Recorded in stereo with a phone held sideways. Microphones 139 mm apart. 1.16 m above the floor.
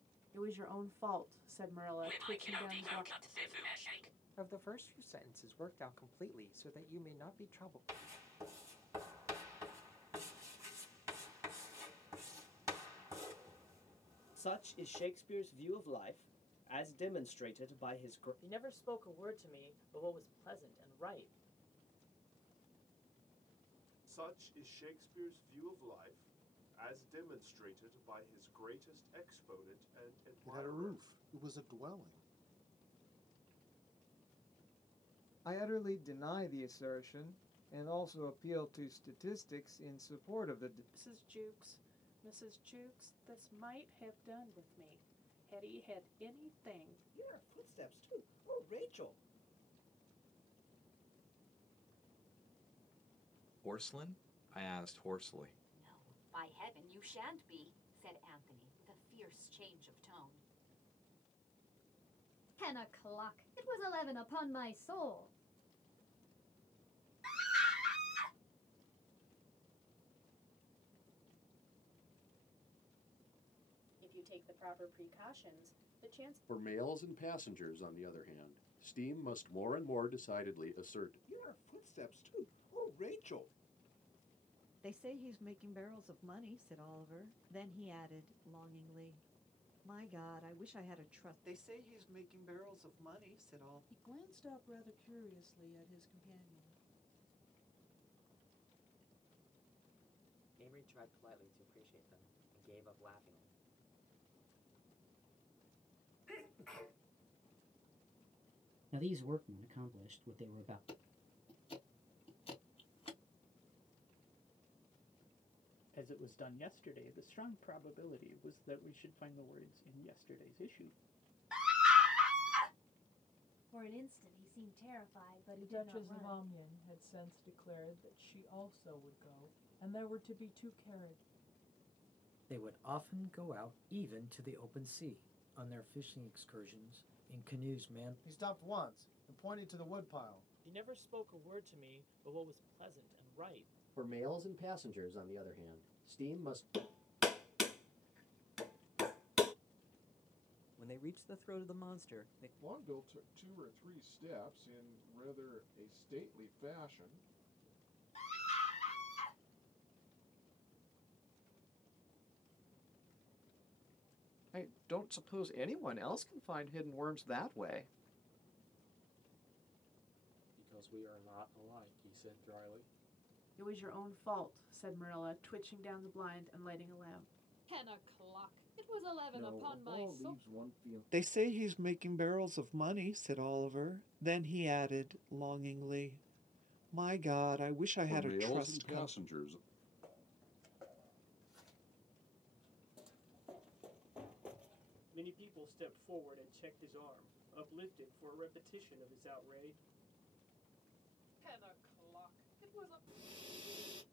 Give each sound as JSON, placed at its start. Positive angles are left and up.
{"t": 0.3, "sound": "a woman speaking", "side_deg": -20, "distance_m": 1.3}
{"t": 2.0, "sound": "whispering", "side_deg": -5, "distance_m": 3.0}
{"t": 4.4, "sound": "a man speaking", "side_deg": 15, "distance_m": 0.9}
{"t": 7.9, "sound": "writing", "side_deg": -25, "distance_m": 3.0}
{"t": 14.4, "sound": "a man speaking", "side_deg": 55, "distance_m": 0.9}
{"t": 18.4, "sound": "a man speaking", "side_deg": 25, "distance_m": 1.4}
{"t": 24.1, "sound": "a man speaking", "side_deg": -25, "distance_m": 3.0}
{"t": 30.4, "sound": "a man speaking", "side_deg": -30, "distance_m": 0.9}
{"t": 35.5, "sound": "a man speaking", "side_deg": 25, "distance_m": 0.7}
{"t": 40.9, "sound": "a woman speaking", "side_deg": -10, "distance_m": 1.7}
{"t": 47.1, "sound": "a man speaking", "side_deg": 55, "distance_m": 1.4}
{"t": 53.6, "sound": "a man speaking", "side_deg": 5, "distance_m": 0.9}
{"t": 55.7, "sound": "a woman speaking", "side_deg": -10, "distance_m": 3.5}
{"t": 62.6, "sound": "a woman speaking", "side_deg": 15, "distance_m": 1.0}
{"t": 67.2, "sound": "a scream", "side_deg": -5, "distance_m": 3.5}
{"t": 74.0, "sound": "a woman speaking", "side_deg": -25, "distance_m": 2.5}
{"t": 76.5, "sound": "a man speaking", "side_deg": 70, "distance_m": 0.9}
{"t": 81.3, "sound": "a man speaking", "side_deg": 60, "distance_m": 1.0}
{"t": 84.8, "sound": "a woman speaking", "side_deg": -10, "distance_m": 0.7}
{"t": 91.5, "sound": "a woman speaking", "side_deg": -5, "distance_m": 1.9}
{"t": 93.9, "sound": "a woman speaking", "side_deg": 5, "distance_m": 1.5}
{"t": 100.6, "sound": "a man speaking", "side_deg": -5, "distance_m": 3.0}
{"t": 106.3, "sound": "a sneeze", "side_deg": 5, "distance_m": 2.0}
{"t": 108.9, "sound": "a man speaking", "side_deg": -50, "distance_m": 1.0}
{"t": 110.9, "sound": "ticking", "side_deg": 45, "distance_m": 1.6}
{"t": 115.9, "sound": "a man speaking", "side_deg": 70, "distance_m": 0.7}
{"t": 121.5, "sound": "a scream", "side_deg": -5, "distance_m": 0.8}
{"t": 123.7, "sound": "a woman speaking", "side_deg": 10, "distance_m": 1.7}
{"t": 125.6, "sound": "a woman speaking", "side_deg": 25, "distance_m": 1.3}
{"t": 132.5, "sound": "a man speaking", "side_deg": -10, "distance_m": 1.2}
{"t": 138.2, "sound": "a man speaking", "side_deg": 30, "distance_m": 1.3}
{"t": 140.7, "sound": "a man speaking", "side_deg": -55, "distance_m": 0.6}
{"t": 144.0, "sound": "a man speaking", "side_deg": -40, "distance_m": 1.6}
{"t": 146.7, "sound": "hammering", "side_deg": 0, "distance_m": 2.5}
{"t": 150.8, "sound": "a man speaking", "side_deg": 20, "distance_m": 0.5}
{"t": 152.6, "sound": "a man speaking", "side_deg": -45, "distance_m": 1.6}
{"t": 158.2, "sound": "a scream", "side_deg": 50, "distance_m": 1.7}
{"t": 164.5, "sound": "a man speaking", "side_deg": 5, "distance_m": 0.9}
{"t": 170.6, "sound": "a man speaking", "side_deg": -40, "distance_m": 2.5}
{"t": 173.6, "sound": "a woman speaking", "side_deg": 10, "distance_m": 2.0}
{"t": 177.7, "sound": "a woman speaking", "side_deg": -45, "distance_m": 0.7}
{"t": 179.3, "sound": "a man speaking", "side_deg": -35, "distance_m": 2.0}
{"t": 181.1, "sound": "a woman speaking", "side_deg": -65, "distance_m": 0.5}
{"t": 188.1, "sound": "a man speaking", "side_deg": 50, "distance_m": 0.9}
{"t": 189.7, "sound": "footsteps", "side_deg": 0, "distance_m": 3.0}
{"t": 195.1, "sound": "a man speaking", "side_deg": -35, "distance_m": 2.5}
{"t": 201.4, "sound": "a woman speaking", "side_deg": -20, "distance_m": 3.0}
{"t": 203.1, "sound": "breathing", "side_deg": -40, "distance_m": 2.0}